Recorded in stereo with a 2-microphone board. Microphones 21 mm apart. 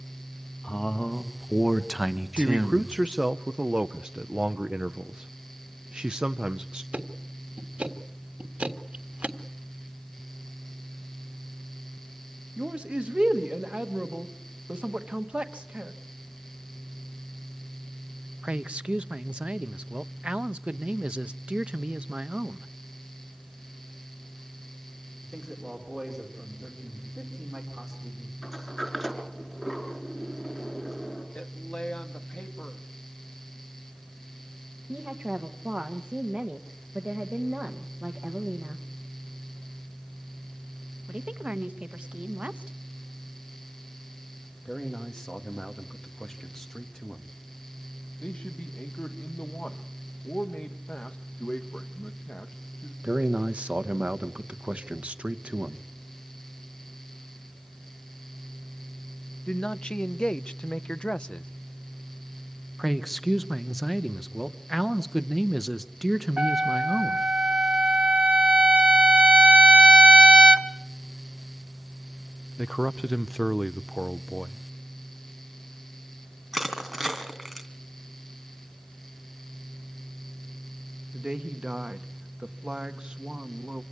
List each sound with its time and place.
0.6 s a man speaking: 50° left (ahead or behind), 1.4 m; by 3.0 s 60° right (ahead or behind), 1.6 m
2.3 s a man speaking: 40° right (ahead or behind), 0.7 m
6.9 s ticking: 80° right, 1.6 m
12.6 s a man speaking: 65° right (ahead or behind), 1.5 m
18.4 s a man speaking: 60° right (ahead or behind), 0.7 m
25.2 s a man speaking: 15° right (ahead or behind), 4 m
28.4 s a sliding door: 10° left (ahead or behind), 5 m
31.4 s a woman speaking: 55° left (ahead or behind), 2 m
34.9 s a woman speaking: 45° right (ahead or behind), 1.5 m
41.1 s a woman speaking: 70° right (ahead or behind), 1.2 m
44.6 s a man speaking: 25° left (ahead or behind), 1.8 m
48.2 s a man speaking: 70° left (ahead or behind), 1.3 m
53.0 s a man speaking: 75° right (ahead or behind), 1.1 m
59.5 s a man speaking: 45° left (ahead or behind), 0.6 m
62.8 s a man speaking: 5° left (ahead or behind), 0.8 m
66.4 s a trumpet: 55° right (ahead or behind), 1.5 m
72.6 s a man speaking: 15° left (ahead or behind), 0.5 m
76.5 s crushing: centre (ahead or behind), 3 m
81.1 s a woman speaking: 50° right (ahead or behind), 1.3 m